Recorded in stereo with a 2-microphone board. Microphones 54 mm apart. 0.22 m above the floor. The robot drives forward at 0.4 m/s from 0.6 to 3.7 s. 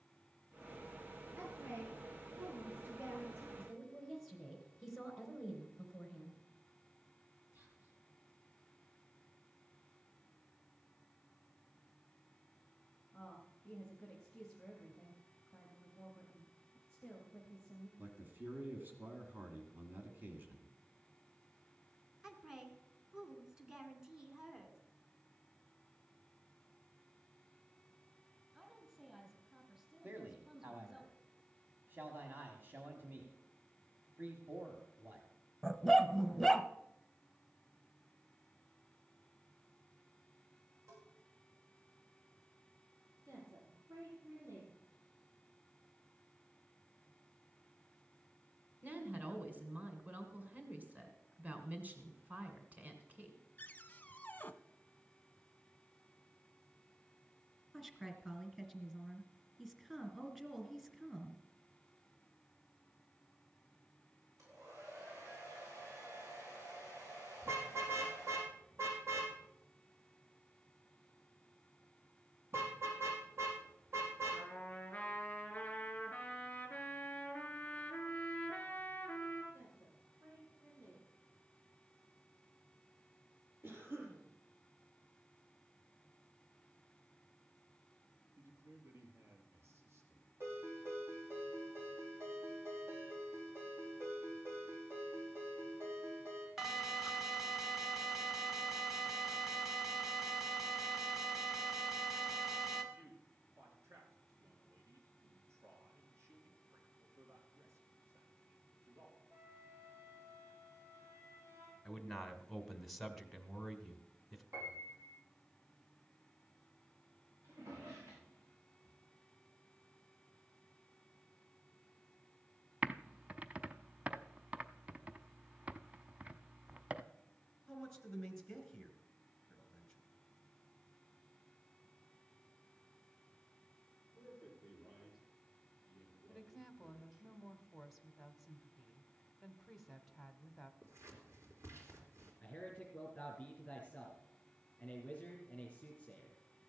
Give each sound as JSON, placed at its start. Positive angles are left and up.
{"t": 1.4, "sound": "a woman speaking", "side_deg": -40, "distance_m": 5.0}
{"t": 3.6, "sound": "a woman speaking", "side_deg": 5, "distance_m": 4.0}
{"t": 7.5, "sound": "whispering", "side_deg": -45, "distance_m": 7.5}
{"t": 13.1, "sound": "a woman speaking", "side_deg": 10, "distance_m": 3.0}
{"t": 18.0, "sound": "a man speaking", "side_deg": -35, "distance_m": 2.0}
{"t": 22.2, "sound": "a woman speaking", "side_deg": -10, "distance_m": 2.5}
{"t": 28.5, "sound": "a woman speaking", "side_deg": -10, "distance_m": 3.0}
{"t": 30.0, "sound": "a man speaking", "side_deg": -40, "distance_m": 1.5}
{"t": 35.6, "sound": "a dog barking", "side_deg": -5, "distance_m": 0.8}
{"t": 40.9, "sound": "a bell", "side_deg": -55, "distance_m": 7.5}
{"t": 43.2, "sound": "a woman speaking", "side_deg": -65, "distance_m": 6.0}
{"t": 48.8, "sound": "a woman speaking", "side_deg": -35, "distance_m": 2.0}
{"t": 53.6, "sound": "a cupboard door", "side_deg": 35, "distance_m": 0.7}
{"t": 57.7, "sound": "a woman speaking", "side_deg": -10, "distance_m": 2.0}
{"t": 64.4, "sound": "a hair dryer", "side_deg": -75, "distance_m": 9.5}
{"t": 67.4, "sound": "a car horn", "side_deg": -50, "distance_m": 4.5}
{"t": 74.3, "sound": "a trumpet", "side_deg": 25, "distance_m": 3.0}
{"t": 79.5, "sound": "a woman speaking", "side_deg": -60, "distance_m": 9.5}
{"t": 83.6, "sound": "a cough", "side_deg": -40, "distance_m": 6.0}
{"t": 88.4, "sound": "a man speaking", "side_deg": -50, "distance_m": 4.0}
{"t": 90.4, "sound": "a ringtone", "side_deg": -50, "distance_m": 6.0}
{"t": 96.6, "sound": "an alarm", "side_deg": -5, "distance_m": 2.0}
{"t": 102.9, "sound": "a man speaking", "side_deg": -70, "distance_m": 3.5}
{"t": 109.3, "sound": "a flute", "side_deg": -80, "distance_m": 5.5}
{"t": 111.8, "sound": "a man speaking", "side_deg": 5, "distance_m": 1.6}
{"t": 114.5, "sound": "a piano", "side_deg": -70, "distance_m": 5.0}
{"t": 117.4, "sound": "a drawer", "side_deg": -75, "distance_m": 7.5}
{"t": 122.8, "sound": "typing on a keyboard", "side_deg": -25, "distance_m": 0.7}
{"t": 127.7, "sound": "a man speaking", "side_deg": 10, "distance_m": 3.0}
{"t": 134.2, "sound": "a man speaking", "side_deg": -10, "distance_m": 5.0}
{"t": 136.3, "sound": "a woman speaking", "side_deg": 0, "distance_m": 1.1}
{"t": 140.8, "sound": "scissors", "side_deg": -65, "distance_m": 3.5}
{"t": 142.4, "sound": "a man speaking", "side_deg": 25, "distance_m": 3.0}